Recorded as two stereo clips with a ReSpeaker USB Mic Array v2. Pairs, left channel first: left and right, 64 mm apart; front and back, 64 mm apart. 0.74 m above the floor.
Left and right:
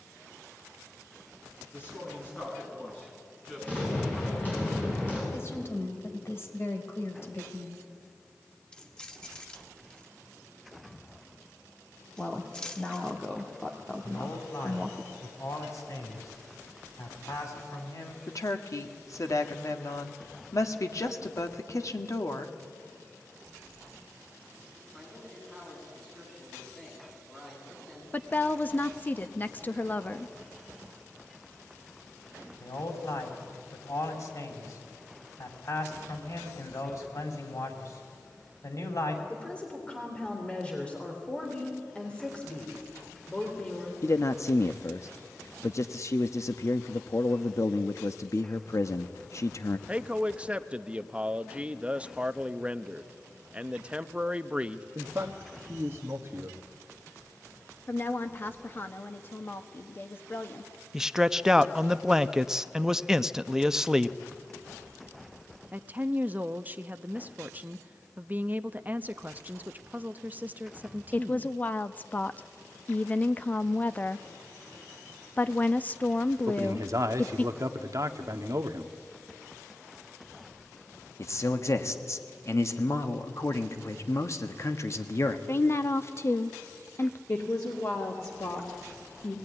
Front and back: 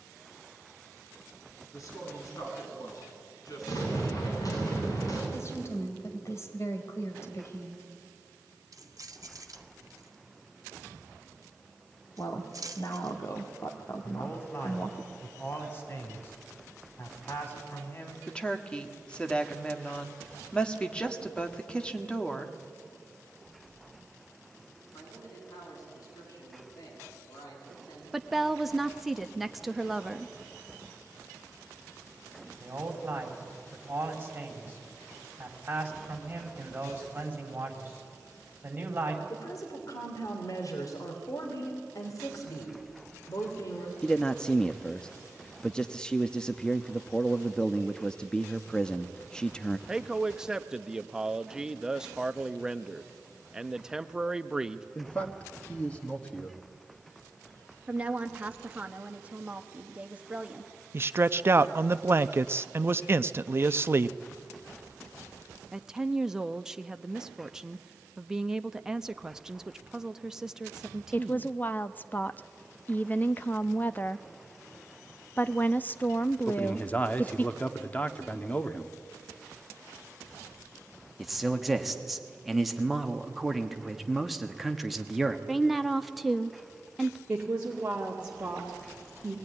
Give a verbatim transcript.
This gentleman put this very clear to Vicky. Well, now I'll go fuck something up and walk it. All its things have passed from him. The turkey, said Agamemnon, must be just above the kitchen door. But Belle was not seated next to her lover. The old life, with all its stains, have passed from him in those cleansing waters. The new life. The principal compound measures are four B and six B. Both being. He did not see me at first, but just as she was disappearing through the portal of the building which was to be her prison, she turned. Heiko accepted the apology, thus heartily rendered, and the temporary breach. In fact, he is not here. From now on, Pastor Hanno and Atul Amalfi, the day was brilliant. He stretched out on the blankets and was instantly asleep. At ten years old, she had the misfortune of being able to answer questions which puzzled her sister at seventeen. It was a wild spot, even in calm weather. But when a storm blew... Opening his eyes, he looked up at the doctor bending over him. It still exists, and is the model according to which most of the countries of the earth... Bring that off, too. And it was a wild spot.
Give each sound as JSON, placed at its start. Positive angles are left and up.
{"t": 1.7, "sound": "a man speaking", "azimuth_deg": 35, "distance_m": 8.5}
{"t": 3.7, "sound": "an explosion", "azimuth_deg": 25, "distance_m": 8.0}
{"t": 5.3, "sound": "a woman speaking", "azimuth_deg": 40, "distance_m": 3.5}
{"t": 8.7, "sound": "keys jangling", "azimuth_deg": 165, "distance_m": 1.2}
{"t": 12.2, "sound": "a woman speaking", "azimuth_deg": 20, "distance_m": 1.7}
{"t": 14.0, "sound": "a man speaking", "azimuth_deg": 55, "distance_m": 4.5}
{"t": 18.3, "sound": "a woman speaking", "azimuth_deg": 70, "distance_m": 1.5}
{"t": 24.9, "sound": "a man speaking", "azimuth_deg": 15, "distance_m": 8.5}
{"t": 28.1, "sound": "a woman speaking", "azimuth_deg": 95, "distance_m": 0.8}
{"t": 32.6, "sound": "a man speaking", "azimuth_deg": 120, "distance_m": 3.5}
{"t": 39.3, "sound": "a woman speaking", "azimuth_deg": 20, "distance_m": 3.0}
{"t": 44.0, "sound": "a man speaking", "azimuth_deg": 75, "distance_m": 0.7}
{"t": 49.9, "sound": "a man speaking", "azimuth_deg": -120, "distance_m": 0.6}
{"t": 55.0, "sound": "a man speaking", "azimuth_deg": -60, "distance_m": 1.4}
{"t": 57.9, "sound": "a woman speaking", "azimuth_deg": 120, "distance_m": 1.1}
{"t": 60.9, "sound": "a man speaking", "azimuth_deg": -165, "distance_m": 0.5}
{"t": 65.7, "sound": "a woman speaking", "azimuth_deg": -110, "distance_m": 0.6}
{"t": 71.1, "sound": "a woman speaking", "azimuth_deg": 45, "distance_m": 0.6}
{"t": 76.5, "sound": "a man speaking", "azimuth_deg": -65, "distance_m": 1.1}
{"t": 81.2, "sound": "a man speaking", "azimuth_deg": 90, "distance_m": 1.3}
{"t": 85.5, "sound": "a woman speaking", "azimuth_deg": 90, "distance_m": 0.8}
{"t": 87.3, "sound": "a woman speaking", "azimuth_deg": 115, "distance_m": 2.0}